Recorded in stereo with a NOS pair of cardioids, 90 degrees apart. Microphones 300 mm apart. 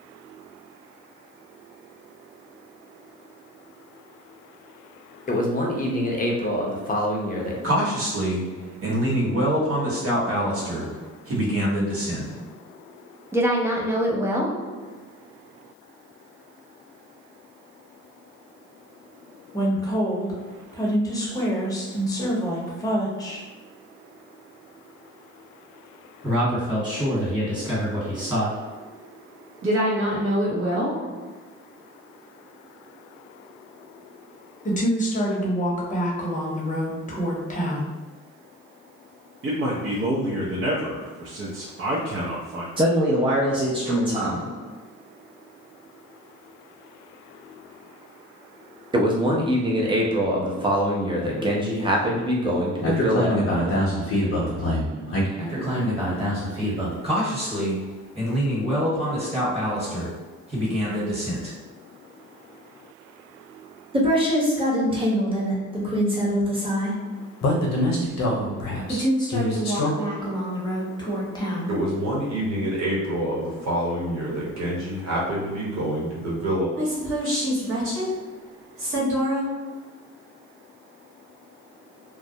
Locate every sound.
5.3 s a man speaking: 30° left, 0.7 m
7.6 s a man speaking: 50° right, 1.1 m
13.3 s a woman speaking: 10° right, 0.6 m
19.5 s a woman speaking: 10° left, 0.8 m
26.2 s a man speaking: 15° right, 1.5 m
29.6 s a woman speaking: 45° right, 1.2 m
34.6 s a woman speaking: 25° left, 0.8 m
39.4 s a man speaking: 40° right, 0.6 m
42.8 s a man speaking: 15° right, 0.5 m
48.9 s a man speaking: 15° right, 0.7 m
52.8 s a man speaking: 55° left, 0.7 m
55.4 s a man speaking: 20° right, 1.3 m
57.0 s a man speaking: 20° right, 1.4 m
63.9 s a woman speaking: 20° right, 1.1 m
67.4 s a man speaking: 65° left, 0.9 m
68.9 s a woman speaking: 15° left, 0.9 m
71.7 s a man speaking: 70° right, 1.1 m
76.8 s a woman speaking: 40° right, 1.2 m